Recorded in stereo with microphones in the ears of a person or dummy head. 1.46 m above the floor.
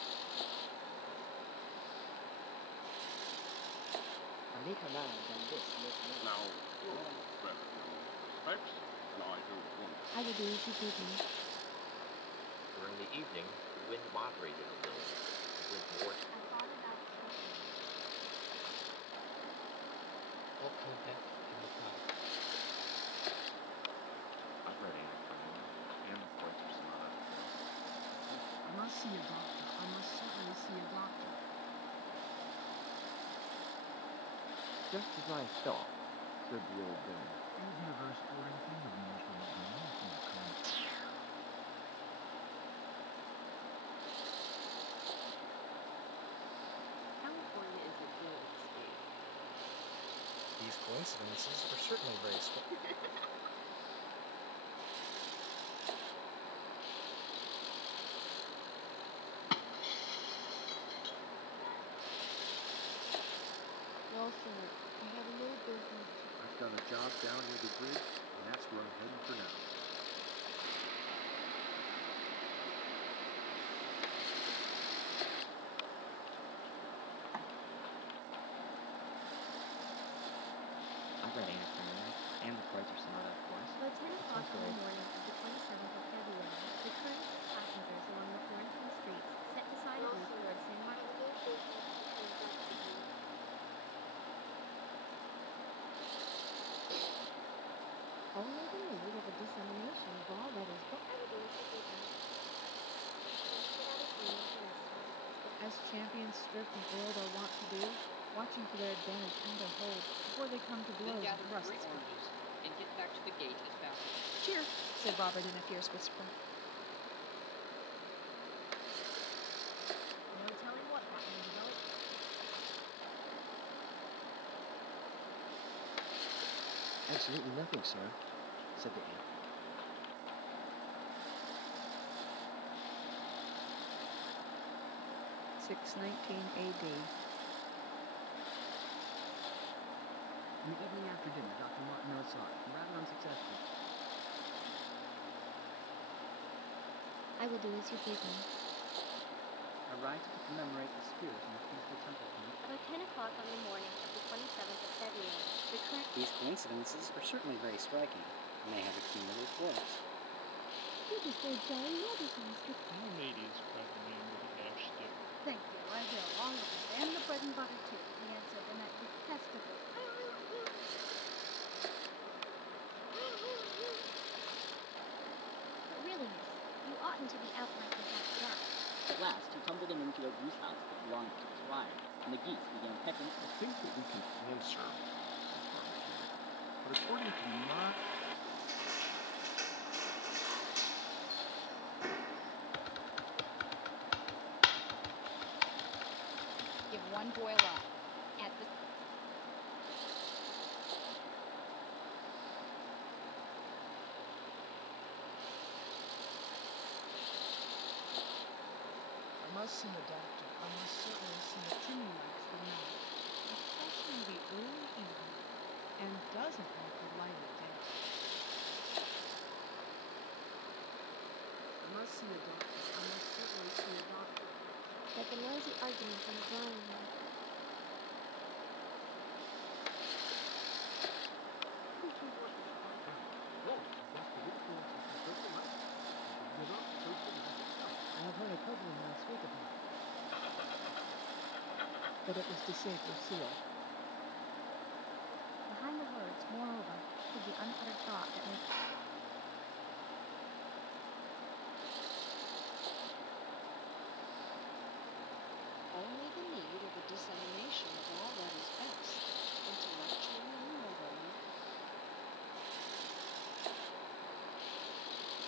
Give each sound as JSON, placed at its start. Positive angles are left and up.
{"t": 4.5, "sound": "a man speaking", "side_deg": 15}
{"t": 6.2, "sound": "a man speaking", "side_deg": 20}
{"t": 10.1, "sound": "a woman speaking", "side_deg": 30}
{"t": 12.8, "sound": "a man speaking", "side_deg": 5}
{"t": 16.3, "sound": "a woman speaking", "side_deg": -80}
{"t": 20.6, "sound": "a man speaking", "side_deg": 65}
{"t": 24.6, "sound": "a man speaking", "side_deg": 80}
{"t": 28.6, "sound": "a woman speaking", "side_deg": -60}
{"t": 34.9, "sound": "a man speaking", "side_deg": 5}
{"t": 37.6, "sound": "a man speaking", "side_deg": 75}
{"t": 40.6, "sound": "a whoosh", "side_deg": -80}
{"t": 47.2, "sound": "a woman speaking", "side_deg": 65}
{"t": 50.6, "sound": "a man speaking", "side_deg": -65}
{"t": 52.7, "sound": "laughter", "side_deg": -50}
{"t": 59.5, "sound": "breaking glass", "side_deg": 80}
{"t": 64.1, "sound": "a woman speaking", "side_deg": 50}
{"t": 66.4, "sound": "a man speaking", "side_deg": -80}
{"t": 70.6, "sound": "boiling", "side_deg": -40}
{"t": 77.3, "sound": "a thud", "side_deg": -20}
{"t": 81.2, "sound": "a man speaking", "side_deg": 60}
{"t": 83.8, "sound": "a woman speaking", "side_deg": -60}
{"t": 90.0, "sound": "a woman speaking", "side_deg": 85}
{"t": 96.9, "sound": "typing on a keyboard", "side_deg": -50}
{"t": 98.3, "sound": "a woman speaking", "side_deg": -10}
{"t": 101.1, "sound": "a woman speaking", "side_deg": 35}
{"t": 105.6, "sound": "a woman speaking", "side_deg": -20}
{"t": 111.0, "sound": "a man speaking", "side_deg": 50}
{"t": 114.4, "sound": "a woman speaking", "side_deg": 35}
{"t": 120.3, "sound": "a woman speaking", "side_deg": 60}
{"t": 127.1, "sound": "a man speaking", "side_deg": -50}
{"t": 135.6, "sound": "a woman speaking", "side_deg": -50}
{"t": 140.6, "sound": "a man speaking", "side_deg": -65}
{"t": 147.4, "sound": "a woman speaking", "side_deg": -40}
{"t": 149.9, "sound": "a man speaking", "side_deg": -25}
{"t": 152.6, "sound": "a woman speaking", "side_deg": 0}
{"t": 156.2, "sound": "a man speaking", "side_deg": -55}
{"t": 161.1, "sound": "a woman speaking", "side_deg": 20}
{"t": 162.9, "sound": "a man speaking", "side_deg": -40}
{"t": 165.4, "sound": "a woman speaking", "side_deg": -25}
{"t": 169.9, "sound": "a dog barking", "side_deg": 30}
{"t": 175.9, "sound": "a woman speaking", "side_deg": 25}
{"t": 179.1, "sound": "a man speaking", "side_deg": -25}
{"t": 183.4, "sound": "a man speaking", "side_deg": 70}
{"t": 186.9, "sound": "a blender", "side_deg": 0}
{"t": 188.4, "sound": "crushing", "side_deg": -20}
{"t": 192.7, "sound": "typing on a keyboard", "side_deg": 80}
{"t": 196.9, "sound": "a woman speaking", "side_deg": 20}
{"t": 209.4, "sound": "a woman speaking", "side_deg": -20}
{"t": 211.8, "sound": "a woman speaking", "side_deg": 65}
{"t": 221.8, "sound": "a woman speaking", "side_deg": -80}
{"t": 225.2, "sound": "a woman speaking", "side_deg": -25}
{"t": 232.0, "sound": "a man speaking", "side_deg": 85}
{"t": 238.2, "sound": "a man speaking", "side_deg": 50}
{"t": 240.3, "sound": "breathing", "side_deg": 35}
{"t": 242.3, "sound": "a woman speaking", "side_deg": 30}
{"t": 245.7, "sound": "a woman speaking", "side_deg": -25}
{"t": 248.7, "sound": "a gunshot", "side_deg": -10}
{"t": 255.9, "sound": "a woman speaking", "side_deg": 40}